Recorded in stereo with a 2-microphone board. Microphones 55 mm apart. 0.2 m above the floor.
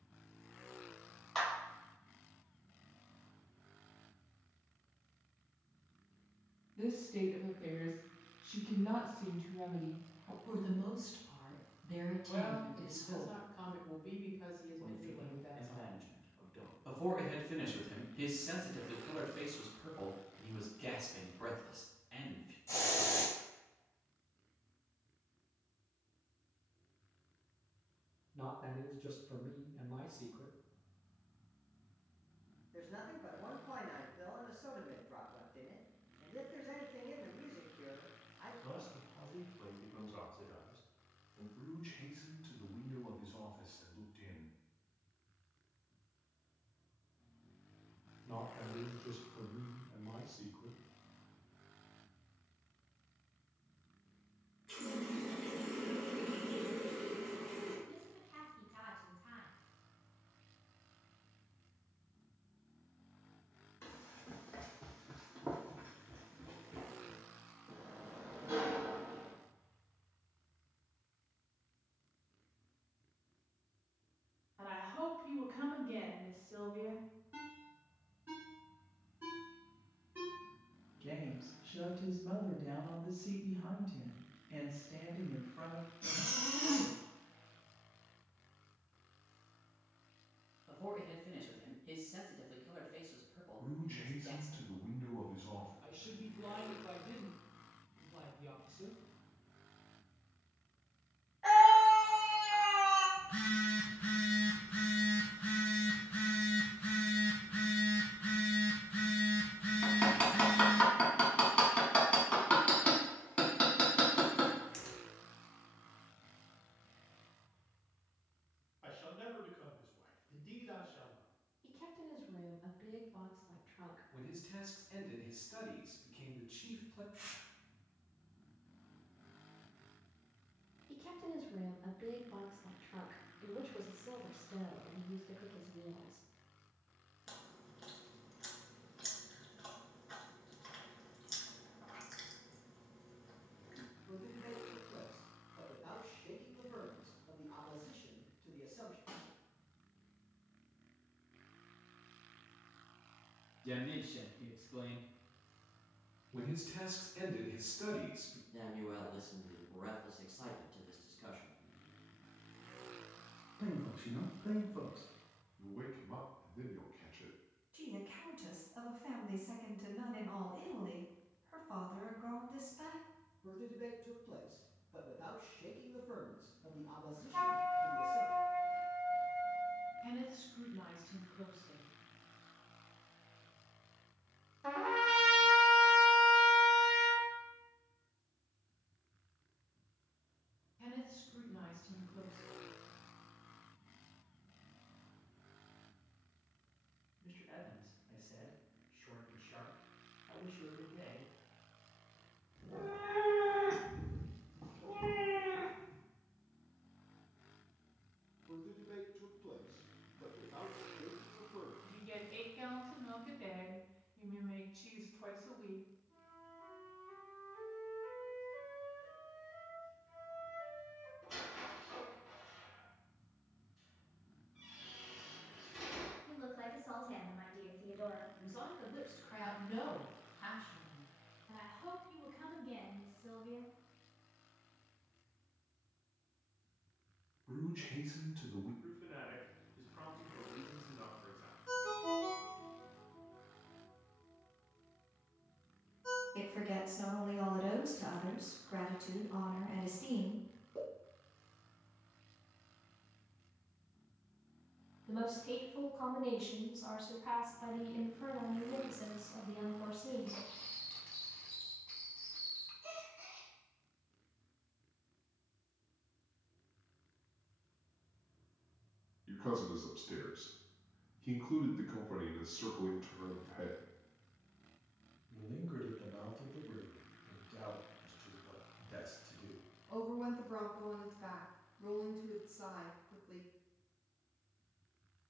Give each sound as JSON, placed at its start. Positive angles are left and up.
{"t": 1.4, "sound": "a clap", "side_deg": 5, "distance_m": 1.5}
{"t": 6.8, "sound": "a woman speaking", "side_deg": -20, "distance_m": 1.5}
{"t": 10.4, "sound": "a woman speaking", "side_deg": -5, "distance_m": 1.0}
{"t": 12.3, "sound": "a woman speaking", "side_deg": 10, "distance_m": 1.0}
{"t": 14.8, "sound": "a man speaking", "side_deg": 0, "distance_m": 1.2}
{"t": 16.9, "sound": "a man speaking", "side_deg": 0, "distance_m": 1.0}
{"t": 22.7, "sound": "a hiss", "side_deg": 75, "distance_m": 0.9}
{"t": 28.3, "sound": "a man speaking", "side_deg": -20, "distance_m": 1.0}
{"t": 32.7, "sound": "a man speaking", "side_deg": -10, "distance_m": 1.7}
{"t": 38.6, "sound": "a man speaking", "side_deg": 20, "distance_m": 1.5}
{"t": 41.5, "sound": "a man speaking", "side_deg": 15, "distance_m": 1.0}
{"t": 48.2, "sound": "a man speaking", "side_deg": 0, "distance_m": 1.0}
{"t": 54.7, "sound": "a running tap", "side_deg": 0, "distance_m": 0.9}
{"t": 57.9, "sound": "a woman speaking", "side_deg": 0, "distance_m": 1.8}
{"t": 63.8, "sound": "running footsteps", "side_deg": 50, "distance_m": 0.9}
{"t": 67.7, "sound": "a sliding door", "side_deg": -70, "distance_m": 0.9}
{"t": 74.6, "sound": "a woman speaking", "side_deg": -45, "distance_m": 1.5}
{"t": 77.3, "sound": "a ringtone", "side_deg": -40, "distance_m": 1.1}
{"t": 81.0, "sound": "a woman speaking", "side_deg": -10, "distance_m": 1.6}
{"t": 86.0, "sound": "a zipper", "side_deg": 30, "distance_m": 1.7}
{"t": 90.7, "sound": "a man speaking", "side_deg": -25, "distance_m": 1.3}
{"t": 93.6, "sound": "a man speaking", "side_deg": 35, "distance_m": 1.5}
{"t": 95.8, "sound": "a woman speaking", "side_deg": -30, "distance_m": 1.5}
{"t": 101.4, "sound": "a scream", "side_deg": 0, "distance_m": 1.0}
{"t": 103.2, "sound": "a phone buzzing", "side_deg": 35, "distance_m": 0.8}
{"t": 109.8, "sound": "hammering", "side_deg": 25, "distance_m": 0.7}
{"t": 114.7, "sound": "a finger snap", "side_deg": 15, "distance_m": 0.8}
{"t": 118.8, "sound": "a man speaking", "side_deg": 10, "distance_m": 1.4}
{"t": 121.6, "sound": "a woman speaking", "side_deg": -5, "distance_m": 1.7}
{"t": 124.1, "sound": "a man speaking", "side_deg": 20, "distance_m": 1.4}
{"t": 127.1, "sound": "tearing paper", "side_deg": -20, "distance_m": 1.2}
{"t": 130.9, "sound": "a woman speaking", "side_deg": -20, "distance_m": 1.0}
{"t": 137.3, "sound": "chewing", "side_deg": 0, "distance_m": 0.8}
{"t": 144.1, "sound": "a man speaking", "side_deg": 15, "distance_m": 1.6}
{"t": 149.1, "sound": "a snare drum", "side_deg": 25, "distance_m": 1.0}
{"t": 153.6, "sound": "a man speaking", "side_deg": -20, "distance_m": 1.9}
{"t": 156.3, "sound": "a man speaking", "side_deg": -45, "distance_m": 1.6}
{"t": 158.5, "sound": "a man speaking", "side_deg": -20, "distance_m": 1.4}
{"t": 163.6, "sound": "a man speaking", "side_deg": -25, "distance_m": 1.2}
{"t": 165.6, "sound": "a man speaking", "side_deg": -10, "distance_m": 1.0}
{"t": 167.7, "sound": "a woman speaking", "side_deg": -35, "distance_m": 1.2}
{"t": 173.4, "sound": "a man speaking", "side_deg": -45, "distance_m": 1.7}
{"t": 177.3, "sound": "a flute", "side_deg": -35, "distance_m": 0.8}
{"t": 180.0, "sound": "a woman speaking", "side_deg": -30, "distance_m": 1.1}
{"t": 184.6, "sound": "a trumpet", "side_deg": -10, "distance_m": 0.6}
{"t": 190.8, "sound": "a woman speaking", "side_deg": 30, "distance_m": 1.6}
{"t": 197.2, "sound": "a man speaking", "side_deg": 25, "distance_m": 1.3}
{"t": 202.6, "sound": "a cat meowing", "side_deg": -85, "distance_m": 1.0}
{"t": 208.5, "sound": "a man speaking", "side_deg": 20, "distance_m": 1.5}
{"t": 211.8, "sound": "a woman speaking", "side_deg": 0, "distance_m": 1.1}
{"t": 216.1, "sound": "a flute", "side_deg": -10, "distance_m": 1.6}
{"t": 221.2, "sound": "a squeak", "side_deg": 0, "distance_m": 1.6}
{"t": 226.2, "sound": "a woman speaking", "side_deg": 15, "distance_m": 1.5}
{"t": 228.4, "sound": "a woman speaking", "side_deg": 40, "distance_m": 1.5}
{"t": 231.5, "sound": "a woman speaking", "side_deg": -15, "distance_m": 1.3}
{"t": 237.5, "sound": "a man speaking", "side_deg": -20, "distance_m": 1.0}
{"t": 238.8, "sound": "a man speaking", "side_deg": -40, "distance_m": 1.5}
{"t": 241.7, "sound": "a ringtone", "side_deg": 15, "distance_m": 1.2}
{"t": 246.3, "sound": "a woman speaking", "side_deg": -20, "distance_m": 1.7}
{"t": 250.8, "sound": "a pop", "side_deg": 30, "distance_m": 0.8}
{"t": 255.1, "sound": "a woman speaking", "side_deg": -5, "distance_m": 1.4}
{"t": 260.3, "sound": "cutlery clinking", "side_deg": 25, "distance_m": 0.8}
{"t": 262.8, "sound": "a gasp", "side_deg": -40, "distance_m": 0.5}
{"t": 269.3, "sound": "a man speaking", "side_deg": -10, "distance_m": 1.4}
{"t": 275.3, "sound": "a man speaking", "side_deg": -5, "distance_m": 1.0}
{"t": 279.9, "sound": "a woman speaking", "side_deg": -20, "distance_m": 1.4}